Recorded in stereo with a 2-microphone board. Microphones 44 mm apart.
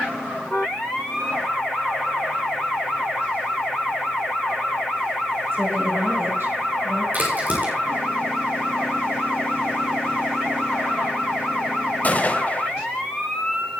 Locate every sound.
5.5 s a woman speaking: 70° right (ahead or behind), 5.5 m
7.1 s a crack: 40° right (ahead or behind), 4.5 m
12.0 s a gunshot: 35° left (ahead or behind), 0.9 m